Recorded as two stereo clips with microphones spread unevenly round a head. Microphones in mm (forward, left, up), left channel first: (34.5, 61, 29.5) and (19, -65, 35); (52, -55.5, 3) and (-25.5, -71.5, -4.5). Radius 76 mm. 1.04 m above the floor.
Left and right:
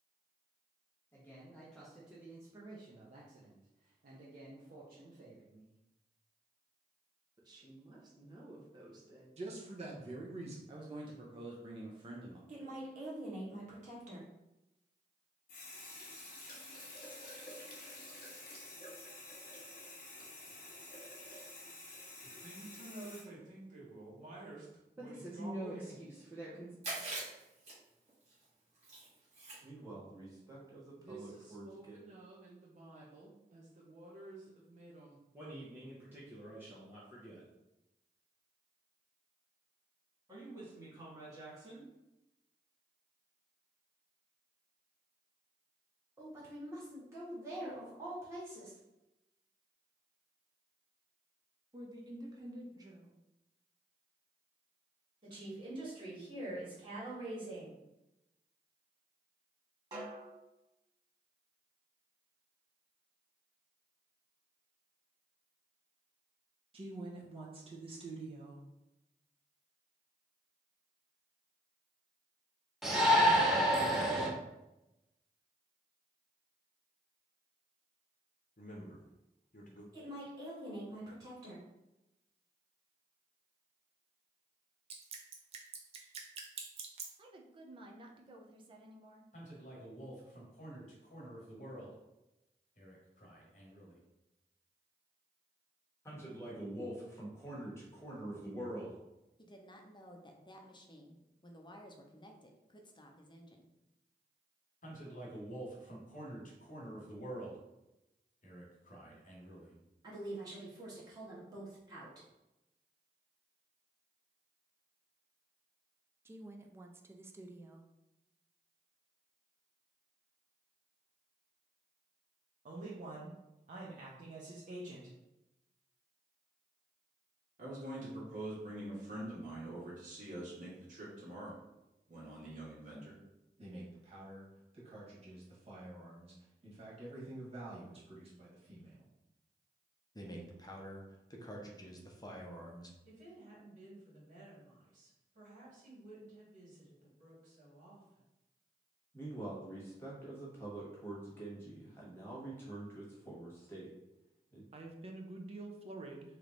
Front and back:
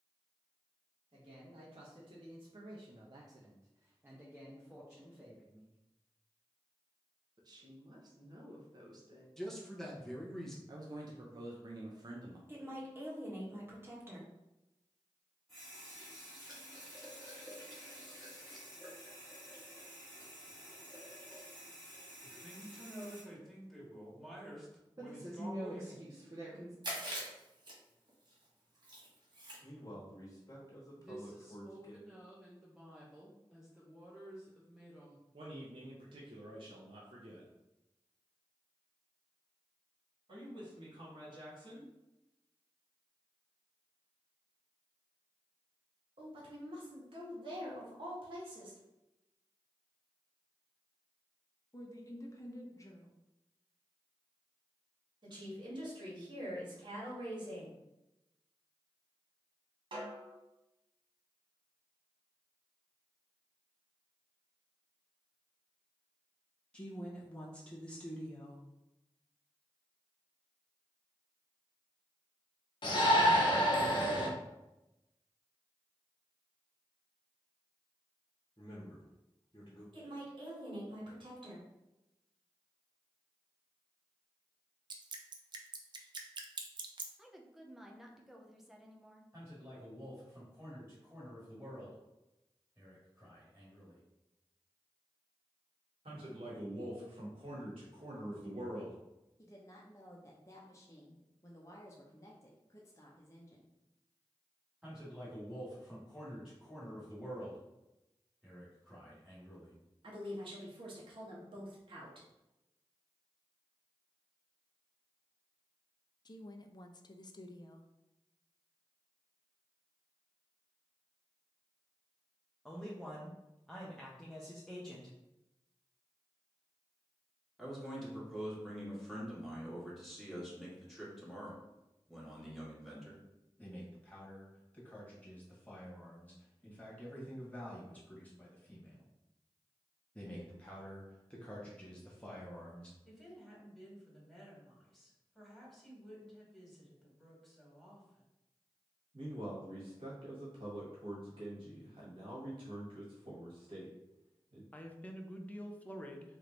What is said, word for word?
Again I trusted to the inspiration of accident, and again fortune favored me. But she must know of those things. Just for that very reason. I was going to propose bringing a friend along. It might alienate my protector. If things turn out as I think they will, Myers... But this is no excuse for their... Cons Meanwhile, the respect of the public this is spoken of in the Bible as the waters of Merom. One evening in particular I shall not forget. Are you with me, Comrade Jackson? Oh, but we mustn't go there, of all places. Or the Independent Journal. The chief industry here is cattle raising. She went at once to the studio. Remember, you're to go. It might alienate my protector. I have a good mind not to go with her set anymore. Hunted like a wolf from corner to corner of the world, Eric cried angrily. Hunted like a wolf from corner to corner of the world. He did not know that that machine, when the wires were connected, could stop his engine. Hunted like a wolf from corner to corner of the world, Eric cried angrily. I believe I shall be forced to call them both out. She went at once to the studio. Only one. I'm acting as his agent. I was going to propose bringing a friend of mine over to see us make the trip tomorrow, went on the young inventor. They make the powder, the cartridges, the firearms. In fact, everything of value is produced by the female. They make the powder, the cartridges, the firearms. If it hadn't been for the metamice, perhaps he wouldn't have visited the brook so often. Meanwhile, the respect of the public towards Genji had now returned to its former state. It I have been a good deal flurried.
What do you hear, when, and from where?
1.1 s a man speaking: 160° left, 1.1 m; by 5.8 s 80° right, 1.5 m
7.4 s a woman speaking: 155° right, 1.0 m
9.4 s a man speaking: 75° right, 1.2 m
10.7 s a man speaking: 145° right, 0.6 m
12.5 s a woman speaking: 115° right, 1.5 m
15.5 s a running tap: 100° left, 1.2 m
22.2 s a man speaking: 75° right, 1.9 m
25.0 s a woman speaking: 170° right, 0.8 m
26.8 s chewing: 145° right, 1.8 m
29.6 s a man speaking: 35° right, 1.5 m
31.0 s a woman speaking: 90° right, 0.8 m
35.3 s a man speaking: 175° right, 0.7 m
40.3 s a woman speaking: 165° right, 2 m
46.2 s a woman speaking: 170° right, 1.4 m
51.7 s a woman speaking: 40° right, 1.0 m
55.2 s a woman speaking: 155° right, 1.8 m
59.9 s a snare drum: 160° right, 2 m
66.7 s a woman speaking: 65° right, 1.1 m
72.8 s a shout: 10° right, 1.3 m
78.6 s a man speaking: 80° left, 0.8 m
79.9 s a woman speaking: 165° right, 2 m
84.9 s dripping: 145° right, 0.5 m
87.2 s a woman speaking: 90° right, 0.7 m
89.3 s a man speaking: 120° left, 1.5 m
96.0 s a man speaking: 155° left, 1.2 m
99.4 s a woman speaking: 60° left, 0.7 m
104.8 s a man speaking: 105° left, 1.4 m
110.0 s a woman speaking: 165° right, 1.4 m
116.2 s a woman speaking: 25° right, 0.5 m
122.7 s a man speaking: 75° right, 0.7 m
127.6 s a man speaking: 75° right, 1.7 m
133.6 s a man speaking: 60° right, 1.8 m
140.2 s a man speaking: 85° left, 0.7 m
143.1 s a woman speaking: 75° right, 2 m
149.1 s a man speaking: 155° left, 1.4 m
154.7 s a man speaking: 60° right, 0.7 m